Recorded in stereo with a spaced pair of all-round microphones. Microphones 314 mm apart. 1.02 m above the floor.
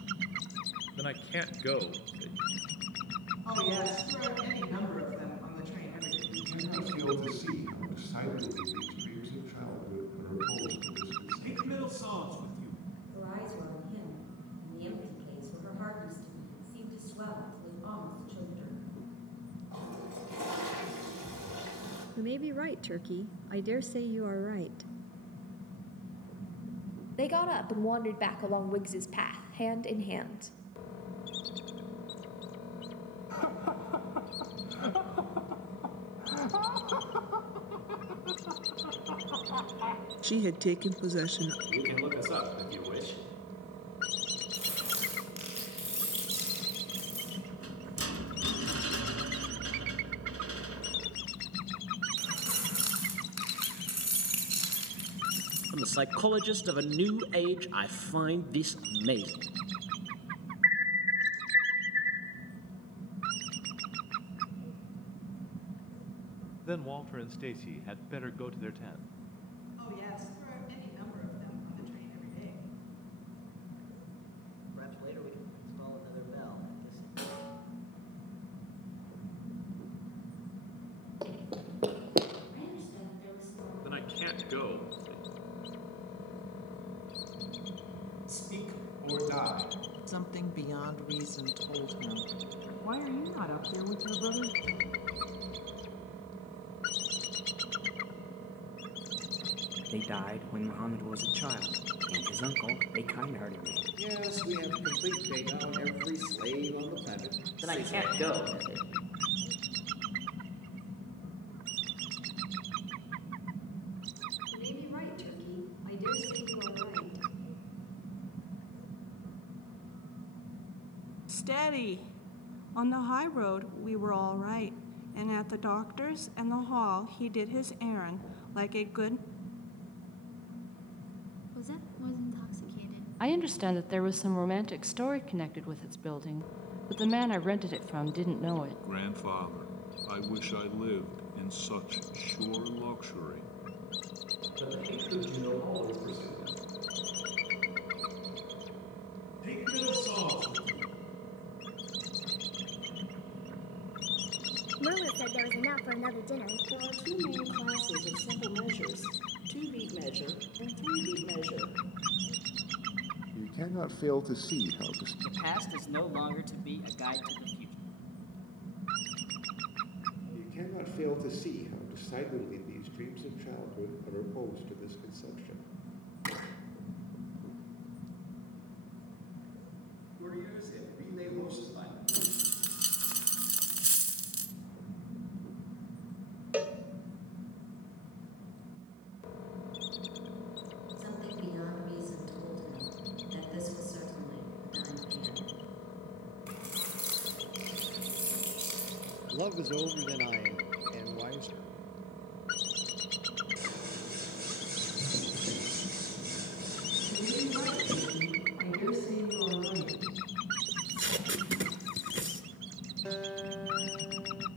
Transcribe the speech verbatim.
Then I can't go. Oh yes, there are any number of them on the train every day. You cannot fail to see how excitedly these dreams of childhood are opposed to this. Take the middle songs with you. Her eyes were on him, in the empty place where her heart used to be, seemed to swell till it almost choked her. You may be right, Turkey. I dare say you are right. They got up and wandered back along Wiggs's path, hand in hand. She had taken possession. You can look us up if you wish. From the psychologist of a new age, I find this amazing. Then Walter and Stacy had better go to their tent. Oh yes, there are any number of them on the train every day. Perhaps later we can install another bell at this. I understand that there was no... Then I can't go. Speak or die. Something beyond reason told him. Why are you not up here with your brother? They died when Muhammad was a child, and his uncle, a kind-hearted man. Yes, we have complete data on every slave on the planet. Then I can't go. You may be right, Turkey. I dare say you are right. Steady. On the high road, we were all right, and at the doctor's and the hall, he did his errand like a good... Cosette was intoxicated. I understand that there was some romantic story connected with its building, but the man I rented it from didn't know it. Grandfather, I wish I lived in such sure luxury. But the hatred you know always pursued them. Take middle songs with you. Merlin said there was enough for another dinner. There are two main classes of simple measures. Two-beat measure and three-beat measure. You cannot fail to see how this... The past is no longer to be a guide to the future. You cannot fail to see how decidedly these dreams of childhood are opposed to this conception. Couriers and relay horses by them. Love is older than I am, and wiser. I dare say you are right.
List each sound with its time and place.
1.0 s a man speaking: 35° left (ahead or behind), 0.8 m
3.5 s a woman speaking: 75° left (ahead or behind), 9.5 m
6.3 s a man speaking: 85° right, 5.5 m
11.4 s a man speaking: 75° right (ahead or behind), 2.5 m
13.1 s a woman speaking: 45° right (ahead or behind), 5 m
19.7 s a toilet flushing: 85° right, 4 m
22.2 s a woman speaking: 40° right (ahead or behind), 0.6 m
27.2 s a woman speaking: 25° left (ahead or behind), 1.1 m
33.3 s laughter: 65° left (ahead or behind), 0.7 m
40.2 s a woman speaking: 40° right (ahead or behind), 0.5 m
41.7 s a man speaking: 75° right (ahead or behind), 3.5 m
44.5 s keys jangling: 20° right (ahead or behind), 9.5 m
47.5 s a rattle: 45° right (ahead or behind), 0.9 m
52.2 s keys jangling: 55° right (ahead or behind), 4 m
55.7 s a man speaking: 45° right (ahead or behind), 0.6 m
60.6 s an alarm: 50° right (ahead or behind), 2.5 m
66.7 s a man speaking: 5° left (ahead or behind), 0.8 m
69.8 s a woman speaking: 45° left (ahead or behind), 8.5 m
74.8 s a man speaking: 65° right (ahead or behind), 4 m
77.2 s a snare drum: 50° left (ahead or behind), 5 m
81.2 s running footsteps: 10° right (ahead or behind), 2.5 m; by 82.3 s 30° right (ahead or behind), 1.4 m
82.5 s a woman speaking: 35° left (ahead or behind), 9.5 m
83.8 s a man speaking: 55° left (ahead or behind), 2 m
88.3 s a man speaking: 85° right, 6 m
90.1 s a woman speaking: 80° left, 0.9 m
92.8 s a woman speaking: 60° left (ahead or behind), 1.1 m
94.6 s an explosion: 85° left, 9 m
99.9 s a man speaking: 5° right (ahead or behind), 1.1 m
104.0 s a man speaking: 35° right (ahead or behind), 3 m
107.6 s a man speaking: 5° right (ahead or behind), 4 m
114.5 s a woman speaking: 80° left, 5 m
121.3 s a woman speaking: 60° left (ahead or behind), 0.6 m
128.2 s knocking: 30° left (ahead or behind), 8.5 m
131.6 s a woman speaking: 65° left (ahead or behind), 1.5 m
133.2 s a woman speaking: 5° right (ahead or behind), 1.0 m
138.8 s a man speaking: 65° left (ahead or behind), 0.9 m
144.6 s a man speaking: 65° right (ahead or behind), 4 m
149.4 s a man speaking: 40° left (ahead or behind), 7 m
154.8 s a woman speaking: 35° left (ahead or behind), 0.5 m
156.7 s a woman speaking: 20° left (ahead or behind), 3.5 m
163.3 s a man speaking: 15° left (ahead or behind), 1.0 m
165.2 s a man speaking: 70° left (ahead or behind), 1.3 m
170.3 s a man speaking: 25° left (ahead or behind), 3.5 m
176.2 s a clap: 80° right, 8 m
180.2 s a man speaking: 40° right (ahead or behind), 9.5 m
182.1 s a dropped coin: 45° right (ahead or behind), 0.7 m
186.5 s a cowbell: 5° right (ahead or behind), 1.4 m
191.0 s a woman speaking: 45° right (ahead or behind), 8.5 m
196.5 s keys jangling: 65° right (ahead or behind), 5.5 m
199.3 s a man speaking: 25° right (ahead or behind), 0.6 m
203.6 s scissors: 30° right (ahead or behind), 4.5 m
207.1 s a woman speaking: 80° left, 10 m
210.7 s tape being pulled: 40° right (ahead or behind), 1.5 m
213.1 s a guitar: 5° left (ahead or behind), 1.7 m